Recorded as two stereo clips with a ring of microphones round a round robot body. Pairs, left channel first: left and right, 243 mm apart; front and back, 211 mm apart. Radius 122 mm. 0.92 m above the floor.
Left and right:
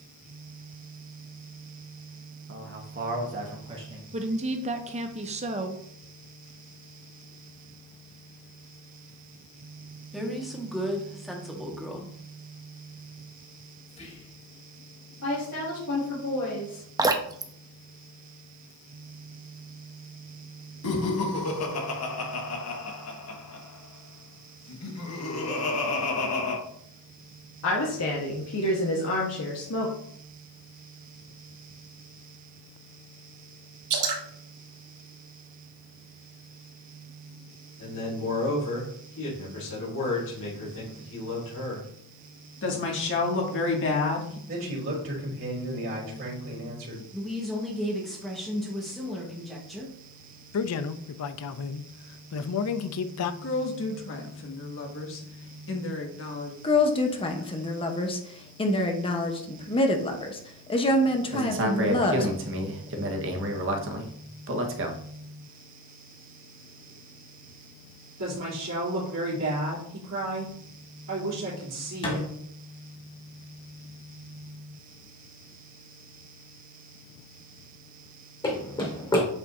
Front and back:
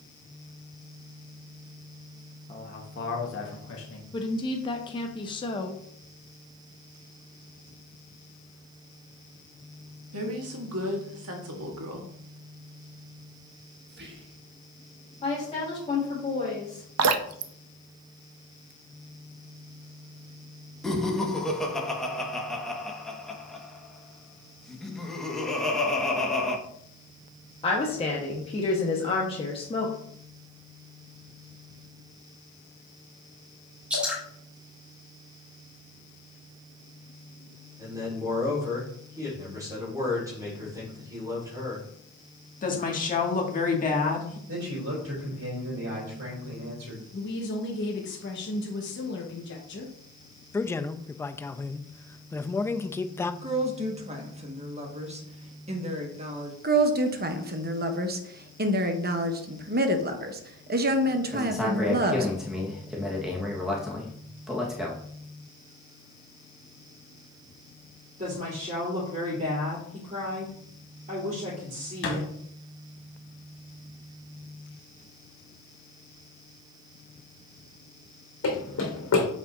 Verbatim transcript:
Oh, how far was I from questioning? But indeed that can't be so. Mary's some good, sensible girl. I established one for boys. I was standing, Peter's in his armchair, smoking. And then, moreover, he had never said a word to make her think that he loved her. Does my shell look very bad? Then she looked her companion in the eyes frankly and answered. Louise only gave expression to a similar conjecture. True, General, replied Calhoun. But if Morgan can keep that... Girls do triumph in their lovers, in their acknowledged... Girls do triumph in their lovers, in their acknowledged and permitted lovers, as young men triumph in their love. Doesn't sound very appealing to me, admitted Amory reluctantly. But let's go. Does my shell look very bad? He cried. I wish I could see it.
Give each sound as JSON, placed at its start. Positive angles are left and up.
{"t": 2.5, "sound": "a man speaking", "azimuth_deg": -60, "distance_m": 1.0}
{"t": 4.1, "sound": "a woman speaking", "azimuth_deg": -50, "distance_m": 0.7}
{"t": 10.1, "sound": "a woman speaking", "azimuth_deg": 180, "distance_m": 1.5}
{"t": 13.9, "sound": "whispering", "azimuth_deg": 155, "distance_m": 1.7}
{"t": 15.2, "sound": "a woman speaking", "azimuth_deg": 60, "distance_m": 4.0}
{"t": 17.0, "sound": "dripping", "azimuth_deg": -165, "distance_m": 0.5}
{"t": 20.8, "sound": "laughter", "azimuth_deg": 90, "distance_m": 1.5}
{"t": 27.6, "sound": "a woman speaking", "azimuth_deg": 65, "distance_m": 1.3}
{"t": 33.9, "sound": "dripping", "azimuth_deg": -95, "distance_m": 3.0}
{"t": 37.8, "sound": "a man speaking", "azimuth_deg": 105, "distance_m": 3.5}
{"t": 42.6, "sound": "a woman speaking", "azimuth_deg": 50, "distance_m": 2.0}
{"t": 44.5, "sound": "a man speaking", "azimuth_deg": -140, "distance_m": 3.5}
{"t": 47.1, "sound": "a woman speaking", "azimuth_deg": 0, "distance_m": 1.2}
{"t": 50.5, "sound": "a man speaking", "azimuth_deg": 80, "distance_m": 0.6}
{"t": 53.4, "sound": "a woman speaking", "azimuth_deg": 125, "distance_m": 1.6}
{"t": 56.6, "sound": "a woman speaking", "azimuth_deg": 155, "distance_m": 0.9}
{"t": 61.3, "sound": "a man speaking", "azimuth_deg": -95, "distance_m": 1.2}
{"t": 68.2, "sound": "a woman speaking", "azimuth_deg": -125, "distance_m": 3.0}
{"t": 72.0, "sound": "a thud", "azimuth_deg": 20, "distance_m": 2.0}
{"t": 78.4, "sound": "running footsteps", "azimuth_deg": 20, "distance_m": 2.5}